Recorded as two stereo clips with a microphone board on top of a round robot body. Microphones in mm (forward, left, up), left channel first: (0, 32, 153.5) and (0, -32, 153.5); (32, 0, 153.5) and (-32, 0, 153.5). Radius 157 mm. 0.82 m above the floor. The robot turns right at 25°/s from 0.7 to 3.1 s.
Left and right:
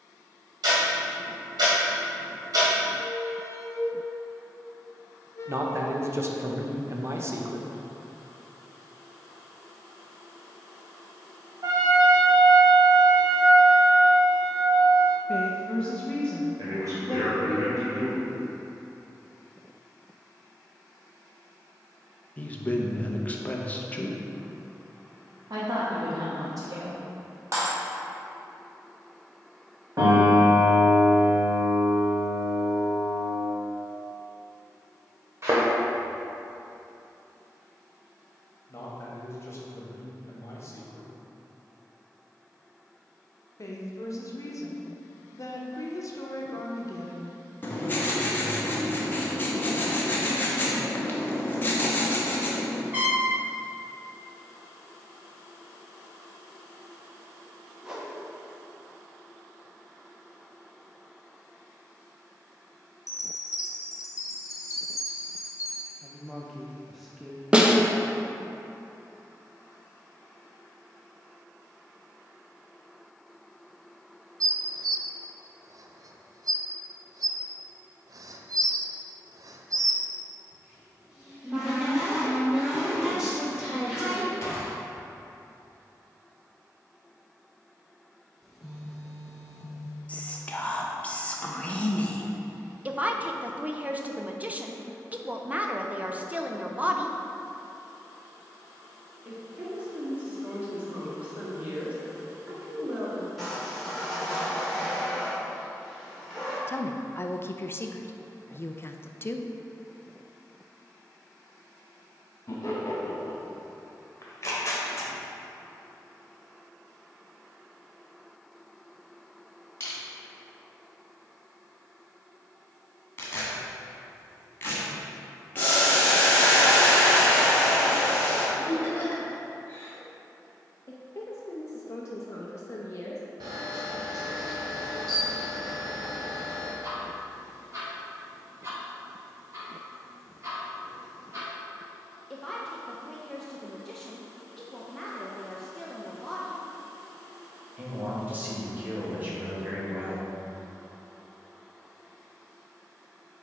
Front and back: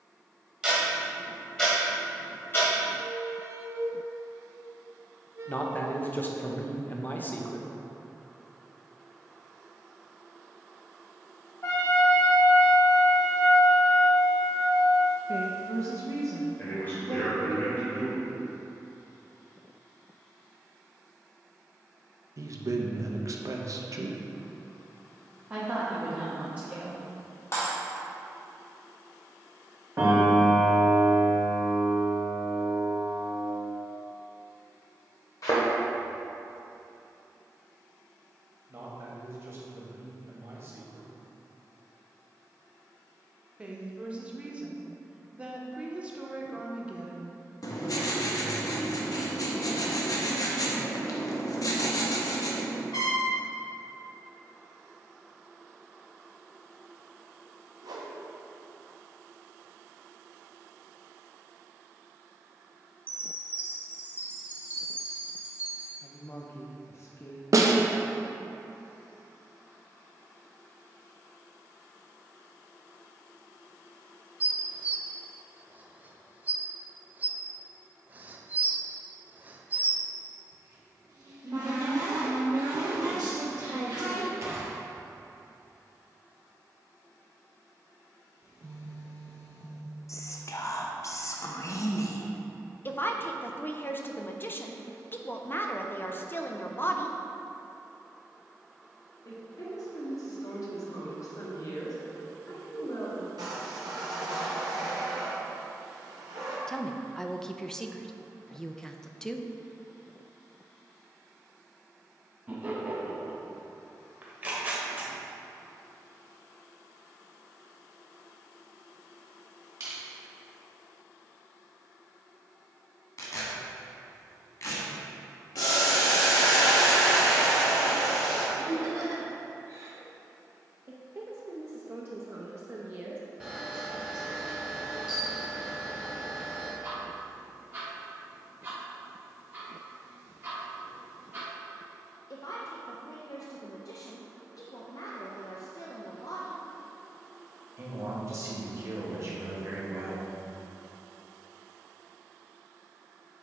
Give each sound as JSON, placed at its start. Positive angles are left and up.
{"t": 0.6, "sound": "ticking", "azimuth_deg": -105, "distance_m": 1.4}
{"t": 3.0, "sound": "a squeak", "azimuth_deg": 130, "distance_m": 0.6}
{"t": 5.5, "sound": "a man speaking", "azimuth_deg": -55, "distance_m": 1.0}
{"t": 11.6, "sound": "a trumpet", "azimuth_deg": -55, "distance_m": 0.7}
{"t": 15.3, "sound": "a woman speaking", "azimuth_deg": 165, "distance_m": 0.8}
{"t": 16.6, "sound": "a man speaking", "azimuth_deg": -60, "distance_m": 2.0}
{"t": 22.4, "sound": "a man speaking", "azimuth_deg": 155, "distance_m": 0.9}
{"t": 25.5, "sound": "a woman speaking", "azimuth_deg": -115, "distance_m": 1.2}
{"t": 27.5, "sound": "breaking glass", "azimuth_deg": -45, "distance_m": 2.0}
{"t": 30.0, "sound": "a piano", "azimuth_deg": -130, "distance_m": 1.7}
{"t": 35.4, "sound": "a thud", "azimuth_deg": -40, "distance_m": 0.8}
{"t": 38.7, "sound": "a man speaking", "azimuth_deg": 135, "distance_m": 1.6}
{"t": 43.6, "sound": "a woman speaking", "azimuth_deg": 110, "distance_m": 1.1}
{"t": 47.6, "sound": "writing", "azimuth_deg": 30, "distance_m": 0.7}
{"t": 52.9, "sound": "a trumpet", "azimuth_deg": -25, "distance_m": 1.6}
{"t": 57.8, "sound": "a whoosh", "azimuth_deg": -170, "distance_m": 0.9}
{"t": 63.1, "sound": "a chime", "azimuth_deg": 120, "distance_m": 1.1}
{"t": 66.0, "sound": "a woman speaking", "azimuth_deg": 0, "distance_m": 0.7}
{"t": 67.5, "sound": "a snare drum", "azimuth_deg": -160, "distance_m": 0.8}
{"t": 74.4, "sound": "dishes clattering", "azimuth_deg": -115, "distance_m": 0.6}
{"t": 80.5, "sound": "a cupboard door", "azimuth_deg": -165, "distance_m": 2.0}
{"t": 84.4, "sound": "a gunshot", "azimuth_deg": 140, "distance_m": 1.5}
{"t": 88.4, "sound": "a phone buzzing", "azimuth_deg": -175, "distance_m": 1.8}
{"t": 90.1, "sound": "whispering", "azimuth_deg": 25, "distance_m": 0.8}
{"t": 92.8, "sound": "a woman speaking", "azimuth_deg": -35, "distance_m": 0.7}
{"t": 99.2, "sound": "a woman speaking", "azimuth_deg": -25, "distance_m": 1.9}
{"t": 103.4, "sound": "sawing", "azimuth_deg": 180, "distance_m": 0.6}
{"t": 106.7, "sound": "a woman speaking", "azimuth_deg": 75, "distance_m": 0.6}
{"t": 112.5, "sound": "laughter", "azimuth_deg": 120, "distance_m": 1.6}
{"t": 114.2, "sound": "tearing paper", "azimuth_deg": 120, "distance_m": 1.5}
{"t": 119.8, "sound": "crushing", "azimuth_deg": 145, "distance_m": 1.6}
{"t": 123.2, "sound": "tearing paper", "azimuth_deg": 35, "distance_m": 1.6}
{"t": 125.5, "sound": "boiling", "azimuth_deg": 30, "distance_m": 0.9}
{"t": 128.6, "sound": "laughter", "azimuth_deg": 150, "distance_m": 1.9}
{"t": 130.9, "sound": "a woman speaking", "azimuth_deg": 135, "distance_m": 0.8}
{"t": 133.4, "sound": "a camera shutter", "azimuth_deg": -105, "distance_m": 0.7}
{"t": 136.8, "sound": "ticking", "azimuth_deg": -130, "distance_m": 2.0}
{"t": 142.3, "sound": "a woman speaking", "azimuth_deg": 10, "distance_m": 0.7}
{"t": 147.8, "sound": "a man speaking", "azimuth_deg": -150, "distance_m": 1.8}